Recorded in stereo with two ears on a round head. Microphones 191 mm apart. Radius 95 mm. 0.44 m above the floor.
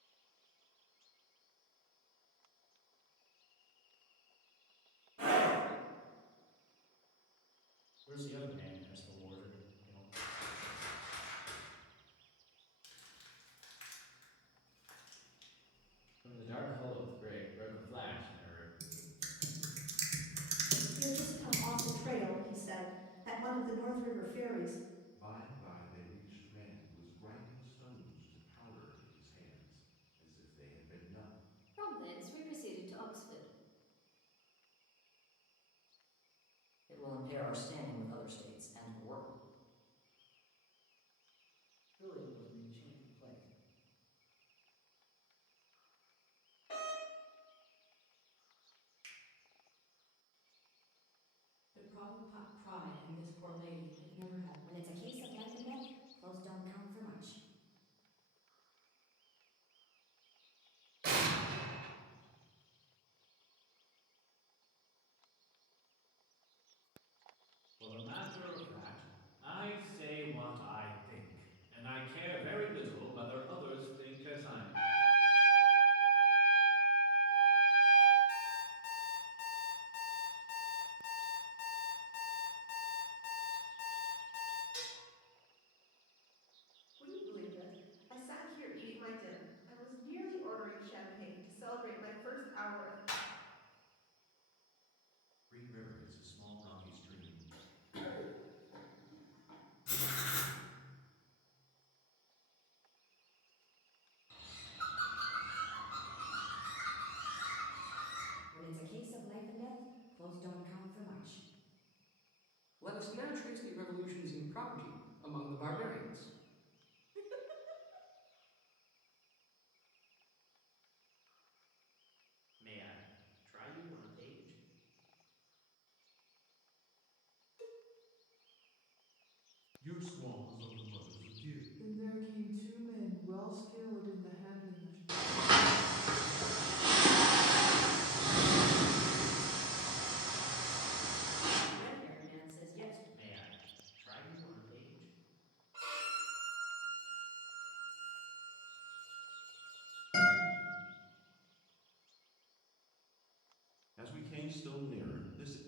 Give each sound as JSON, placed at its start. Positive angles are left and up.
{"t": 5.2, "sound": "a scream", "side_deg": -45, "distance_m": 1.9}
{"t": 8.1, "sound": "a man speaking", "side_deg": 20, "distance_m": 1.7}
{"t": 10.1, "sound": "a whoosh", "side_deg": 50, "distance_m": 1.7}
{"t": 12.8, "sound": "crumpling", "side_deg": 25, "distance_m": 1.0}
{"t": 16.2, "sound": "a man speaking", "side_deg": 15, "distance_m": 0.8}
{"t": 18.8, "sound": "typing on a keyboard", "side_deg": -30, "distance_m": 0.5}
{"t": 21.0, "sound": "a woman speaking", "side_deg": -45, "distance_m": 1.9}
{"t": 25.1, "sound": "a man speaking", "side_deg": 55, "distance_m": 1.8}
{"t": 31.8, "sound": "a woman speaking", "side_deg": 20, "distance_m": 0.9}
{"t": 36.9, "sound": "a man speaking", "side_deg": 20, "distance_m": 0.9}
{"t": 42.0, "sound": "a man speaking", "side_deg": 30, "distance_m": 1.4}
{"t": 46.7, "sound": "a doorbell", "side_deg": 25, "distance_m": 1.7}
{"t": 49.0, "sound": "a finger snap", "side_deg": -25, "distance_m": 1.2}
{"t": 51.7, "sound": "a woman speaking", "side_deg": 45, "distance_m": 2.0}
{"t": 54.6, "sound": "a woman speaking", "side_deg": -15, "distance_m": 1.0}
{"t": 61.0, "sound": "an explosion", "side_deg": -45, "distance_m": 0.6}
{"t": 67.8, "sound": "a man speaking", "side_deg": -20, "distance_m": 0.9}
{"t": 74.7, "sound": "a trumpet", "side_deg": 70, "distance_m": 1.1}
{"t": 78.3, "sound": "an alarm clock", "side_deg": 75, "distance_m": 1.7}
{"t": 84.7, "sound": "dishes clattering", "side_deg": -5, "distance_m": 1.1}
{"t": 87.0, "sound": "a woman speaking", "side_deg": 20, "distance_m": 1.3}
{"t": 93.1, "sound": "a clap", "side_deg": 65, "distance_m": 1.2}
{"t": 95.5, "sound": "a man speaking", "side_deg": 55, "distance_m": 1.7}
{"t": 97.5, "sound": "running footsteps", "side_deg": 75, "distance_m": 1.4}
{"t": 99.9, "sound": "writing", "side_deg": 90, "distance_m": 1.3}
{"t": 104.3, "sound": "a bird", "side_deg": 10, "distance_m": 1.0}
{"t": 108.5, "sound": "a woman speaking", "side_deg": 5, "distance_m": 0.9}
{"t": 112.8, "sound": "a man speaking", "side_deg": 10, "distance_m": 1.1}
{"t": 117.2, "sound": "a giggle", "side_deg": -65, "distance_m": 0.7}
{"t": 122.6, "sound": "a man speaking", "side_deg": -40, "distance_m": 0.9}
{"t": 127.6, "sound": "a cowbell", "side_deg": 85, "distance_m": 1.1}
{"t": 129.8, "sound": "a man speaking", "side_deg": -65, "distance_m": 1.9}
{"t": 131.8, "sound": "a woman speaking", "side_deg": -15, "distance_m": 0.7}
{"t": 135.1, "sound": "breathing", "side_deg": -20, "distance_m": 0.6}
{"t": 141.7, "sound": "a woman speaking", "side_deg": 55, "distance_m": 1.4}
{"t": 143.1, "sound": "a man speaking", "side_deg": 25, "distance_m": 2.0}
{"t": 145.7, "sound": "a violin", "side_deg": -15, "distance_m": 1.2}
{"t": 150.1, "sound": "a guitar", "side_deg": 40, "distance_m": 1.5}
{"t": 154.0, "sound": "a man speaking", "side_deg": -5, "distance_m": 0.8}